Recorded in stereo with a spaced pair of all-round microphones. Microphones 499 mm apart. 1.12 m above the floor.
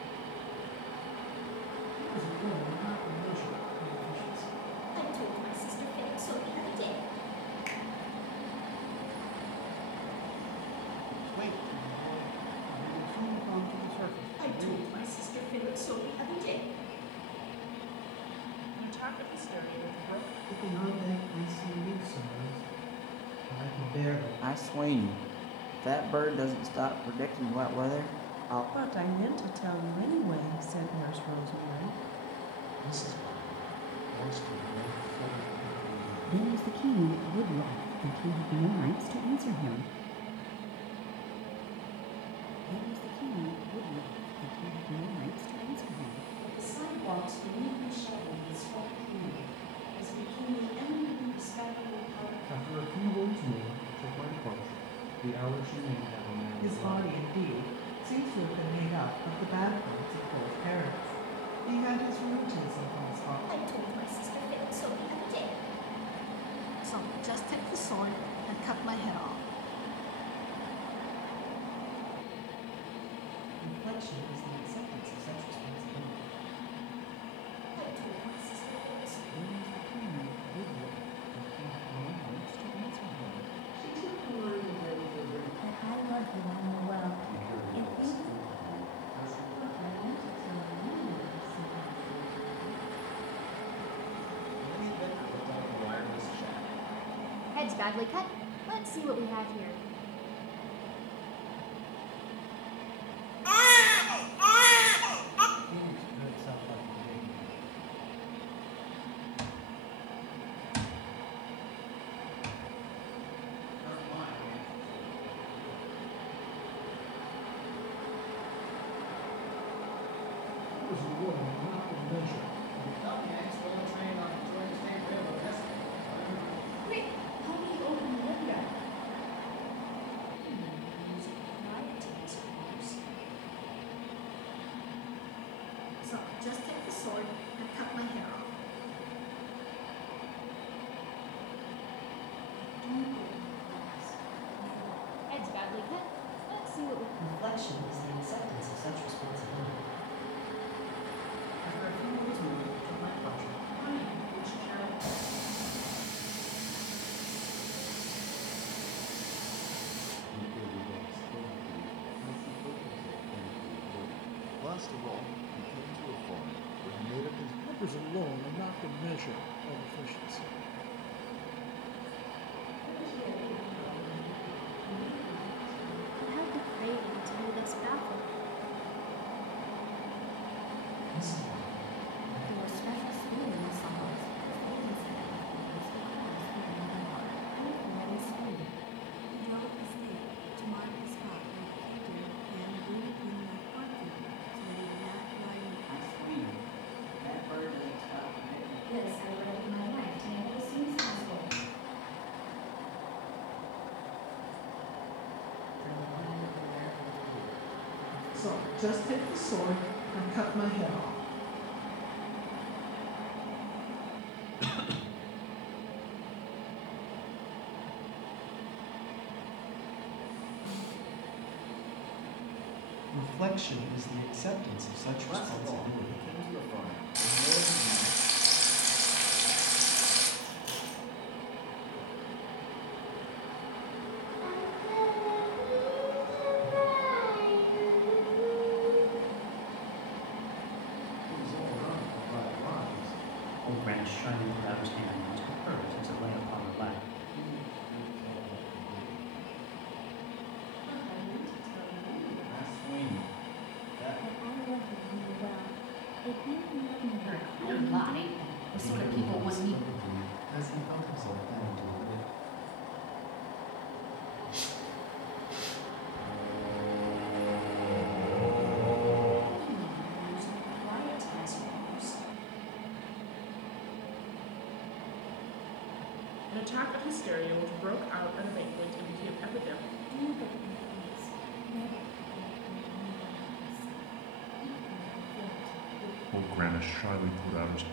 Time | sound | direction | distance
1.9 | a man speaking | 40° left (ahead or behind) | 5 m
5.0 | a woman speaking | 20° left (ahead or behind) | 1.7 m
7.7 | a finger snap | 75° left (ahead or behind) | 1.6 m
11.1 | a man speaking | 55° right (ahead or behind) | 0.8 m
14.4 | a woman speaking | 35° left (ahead or behind) | 2.0 m
18.8 | a woman speaking | 60° right (ahead or behind) | 0.9 m
20.5 | a man speaking | 5° left (ahead or behind) | 3.5 m
24.4 | a man speaking | 5° right (ahead or behind) | 0.7 m
28.7 | a woman speaking | 60° right (ahead or behind) | 0.8 m
32.8 | a man speaking | 60° right (ahead or behind) | 1.1 m
36.3 | a woman speaking | 25° right (ahead or behind) | 0.6 m
42.7 | a woman speaking | 20° right (ahead or behind) | 0.7 m
46.4 | a woman speaking | 80° left | 4.5 m
52.5 | a man speaking | 10° right (ahead or behind) | 1.1 m
56.6 | a woman speaking | 45° right (ahead or behind) | 0.8 m
63.5 | a woman speaking | 80° left | 1.6 m
66.8 | a woman speaking | 40° left (ahead or behind) | 0.7 m
73.6 | a man speaking | 50° right (ahead or behind) | 1.1 m
77.8 | a woman speaking | 80° left | 1.5 m
79.3 | a woman speaking | 10° left (ahead or behind) | 0.8 m
83.7 | a woman speaking | 20° left (ahead or behind) | 4 m
85.6 | a woman speaking | 65° left (ahead or behind) | 1.4 m
87.2 | a man speaking | 40° right (ahead or behind) | 2 m
89.5 | a woman speaking | 55° left (ahead or behind) | 2 m
94.6 | a man speaking | 65° right (ahead or behind) | 1.4 m
97.5 | a woman speaking | 5° right (ahead or behind) | 0.9 m
103.5 | a baby crying | 5° left (ahead or behind) | 0.9 m
105.6 | a man speaking | 60° right (ahead or behind) | 1.1 m
109.4 | an alarm clock | 60° right (ahead or behind) | 0.8 m
113.8 | a man speaking | 70° left (ahead or behind) | 4.5 m
120.7 | a man speaking | 10° left (ahead or behind) | 4 m
123.0 | a man speaking | 80° left | 3.5 m
126.7 | a woman speaking | 15° right (ahead or behind) | 1.9 m
130.4 | a woman speaking | 50° left (ahead or behind) | 1.2 m
136.0 | a woman speaking | 25° left (ahead or behind) | 1.7 m
142.6 | a woman speaking | 35° left (ahead or behind) | 2 m
145.3 | a woman speaking | 10° left (ahead or behind) | 0.7 m
147.2 | a man speaking | 60° right (ahead or behind) | 2.5 m
151.6 | a man speaking | 80° left | 2.5 m
153.7 | a woman speaking | 45° left (ahead or behind) | 4.5 m
155.0 | a running tap | 20° left (ahead or behind) | 4 m
160.2 | a man speaking | 10° right (ahead or behind) | 1.1 m
164.6 | a man speaking | 10° right (ahead or behind) | 0.6 m
167.6 | a man speaking | 20° left (ahead or behind) | 0.7 m
172.8 | a woman speaking | 75° left (ahead or behind) | 2.5 m
176.2 | a woman speaking | 25° right (ahead or behind) | 0.6 m
181.1 | a man speaking | 60° left (ahead or behind) | 5 m
182.5 | a woman speaking | 40° left (ahead or behind) | 1.1 m
189.3 | a woman speaking | 40° right (ahead or behind) | 0.7 m
195.9 | a man speaking | 40° right (ahead or behind) | 1.3 m
198.9 | a woman speaking | 20° right (ahead or behind) | 3.5 m
201.0 | a clap | 40° right (ahead or behind) | 2.5 m
205.8 | a man speaking | 45° left (ahead or behind) | 1.0 m
208.3 | a woman speaking | centre (ahead or behind) | 1.6 m
214.6 | a cough | 5° left (ahead or behind) | 1.3 m
220.7 | a snare drum | 40° left (ahead or behind) | 0.9 m
223.1 | a man speaking | 50° right (ahead or behind) | 1.3 m
225.3 | a man speaking | 5° right (ahead or behind) | 2.5 m
227.2 | frying | 65° right (ahead or behind) | 1.7 m
230.4 | scissors | 30° left (ahead or behind) | 2 m
234.4 | singing | 80° left | 6 m
241.3 | a man speaking | 35° left (ahead or behind) | 1.9 m
243.7 | a man speaking | 80° right | 1.6 m
247.2 | a man speaking | 55° left (ahead or behind) | 1.4 m
250.8 | a woman speaking | 60° left (ahead or behind) | 2.5 m
252.5 | a man speaking | 15° left (ahead or behind) | 4.5 m
254.2 | a woman speaking | 10° left (ahead or behind) | 1.0 m
257.2 | a woman speaking | 60° right (ahead or behind) | 1.6 m
258.7 | a man speaking | 70° left (ahead or behind) | 1.5 m
264.5 | a whoosh | centre (ahead or behind) | 1.5 m
266.1 | singing | 35° left (ahead or behind) | 2.5 m
269.6 | a woman speaking | 45° right (ahead or behind) | 1.9 m
276.5 | a woman speaking | 25° right (ahead or behind) | 1.1 m
279.9 | a woman speaking | 15° left (ahead or behind) | 1.8 m
286.3 | a man speaking | 65° right (ahead or behind) | 0.8 m